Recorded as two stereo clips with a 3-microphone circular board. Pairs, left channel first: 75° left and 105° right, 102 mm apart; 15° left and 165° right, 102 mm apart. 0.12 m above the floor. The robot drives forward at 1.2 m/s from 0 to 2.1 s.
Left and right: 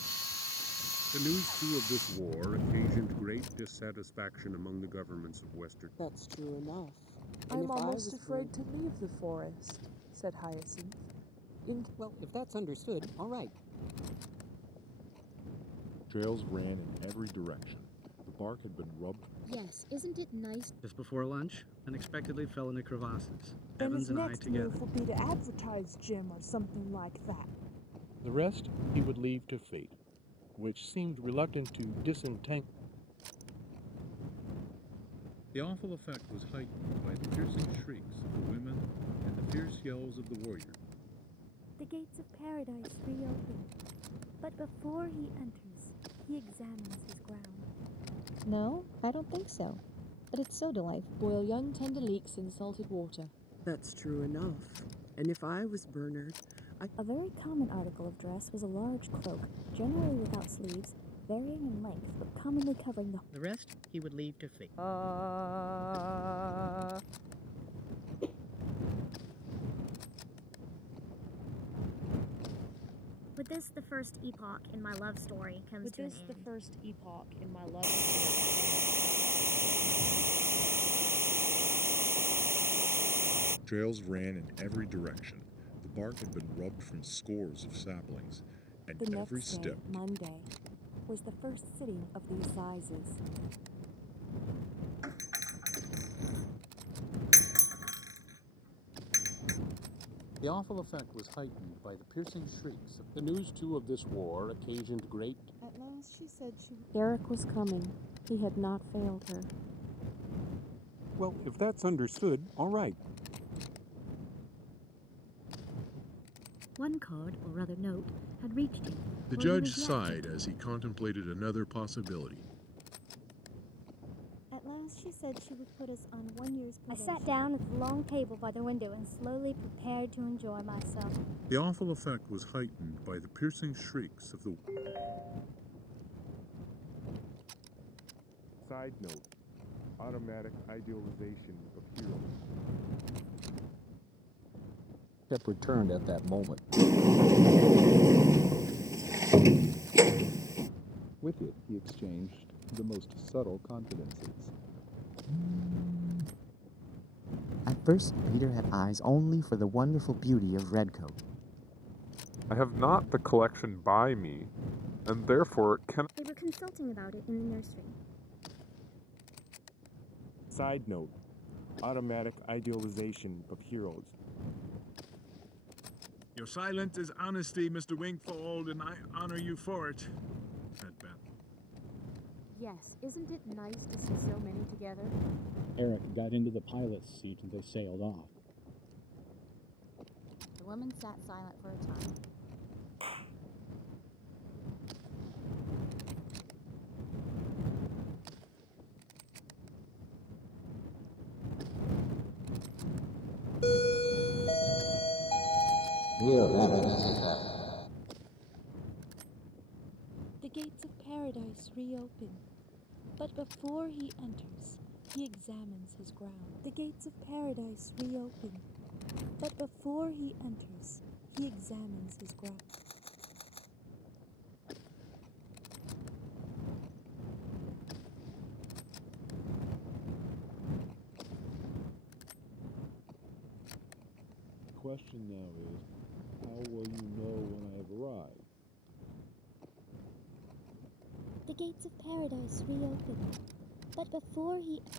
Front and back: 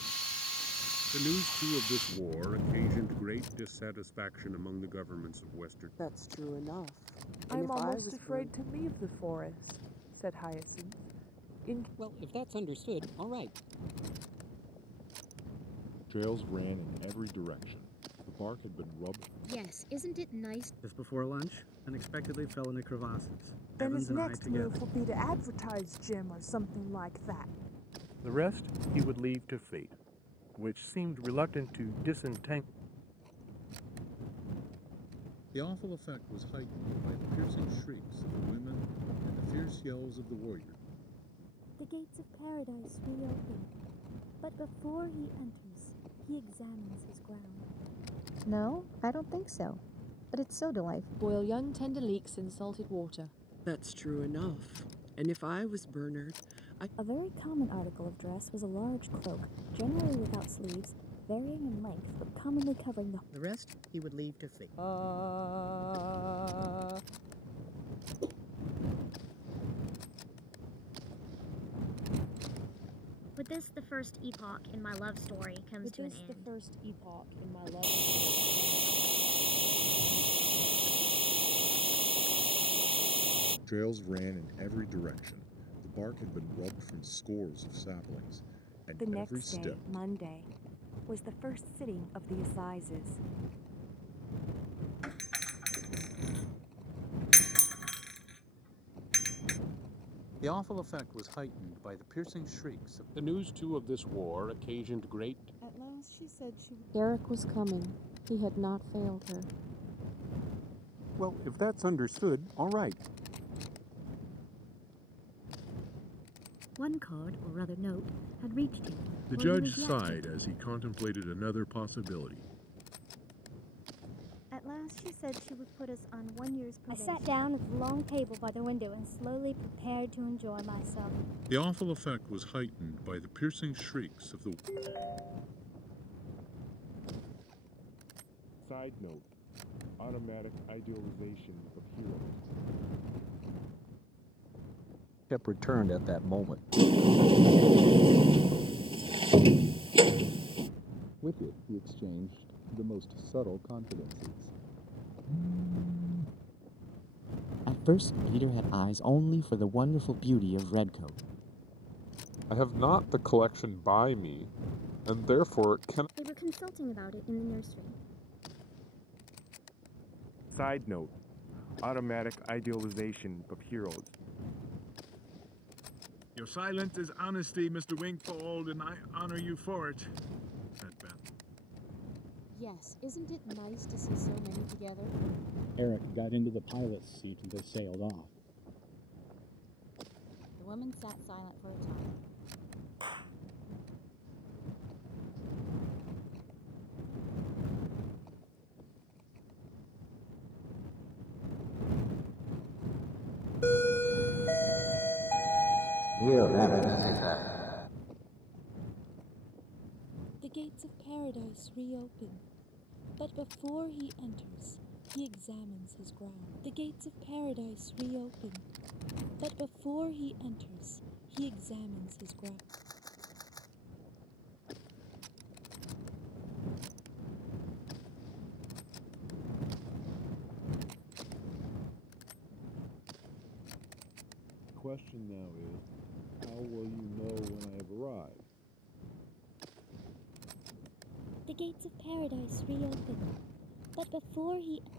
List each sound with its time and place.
1.1 s a man speaking: 45° right; by 5.9 s 130° right
6.0 s a woman speaking: 75° left
7.5 s a woman speaking: 60° right
12.0 s a man speaking: 155° right
16.1 s a man speaking: 40° left
19.5 s a woman speaking: 80° right
20.8 s a man speaking: straight ahead
23.8 s a woman speaking: 75° left
28.2 s a man speaking: 100° right
35.5 s a man speaking: 5° left
41.8 s a woman speaking: 30° right
48.5 s a woman speaking: 75° left
51.2 s a woman speaking: 100° left
53.7 s a woman speaking: 100° left
57.0 s a woman speaking: 45° left
63.3 s a man speaking: 175° right
64.8 s singing: straight ahead
68.2 s a whoosh: 150° left
73.4 s a woman speaking: 55° right
75.8 s a woman speaking: 170° left
77.8 s a hiss: 165° right
83.7 s a man speaking: 15° right
89.0 s a woman speaking: 65° right
95.0 s a doorbell: 70° right
100.4 s a man speaking: 110° left
103.2 s a man speaking: 115° left
105.6 s a woman speaking: 45° right
106.9 s a woman speaking: 140° left
111.2 s a man speaking: 120° right
116.8 s a woman speaking: 40° left
119.3 s a man speaking: 20° right
124.5 s a woman speaking: 95° left
126.9 s a woman speaking: 135° right
131.5 s a man speaking: 90° right
134.7 s a ringtone: 45° right
138.6 s a man speaking: 20° left
145.3 s a man speaking: 65° right
146.7 s a sliding door: 155° right
151.2 s a man speaking: 160° left
155.3 s a phone buzzing: 60° right
157.7 s a man speaking: 20° left
162.5 s a man speaking: 5° left
166.2 s a woman speaking: 35° left
170.5 s a man speaking: 90° left
176.4 s a man speaking: 145° left
182.6 s a woman speaking: 5° left
185.8 s a man speaking: 50° left
190.6 s a woman speaking: 25° left
193.0 s a clap: 125° right
203.6 s a doorbell: 85° left
210.4 s a woman speaking: 5° right
216.6 s a woman speaking: 165° right
222.7 s a camera shutter: 65° left
234.7 s a man speaking: 100° right
241.5 s a woman speaking: 145° right